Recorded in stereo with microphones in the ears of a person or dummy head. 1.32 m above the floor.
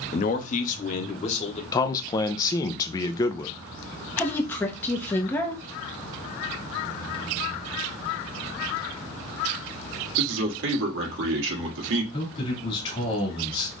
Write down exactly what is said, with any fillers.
A northeast wind whistled. Tom's plan seemed to be a good one. Have you pricked your finger? This is a favorite recreation with the fiend. Felt that it was tall and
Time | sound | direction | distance
0.1 | a man speaking | 35° left (ahead or behind) | 0.5 m
1.7 | a man speaking | 25° left (ahead or behind) | 0.6 m
4.2 | a woman speaking | 15° left (ahead or behind) | 0.9 m
10.2 | a man speaking | 65° right (ahead or behind) | 1.3 m
12.1 | a man speaking | 30° left (ahead or behind) | 2 m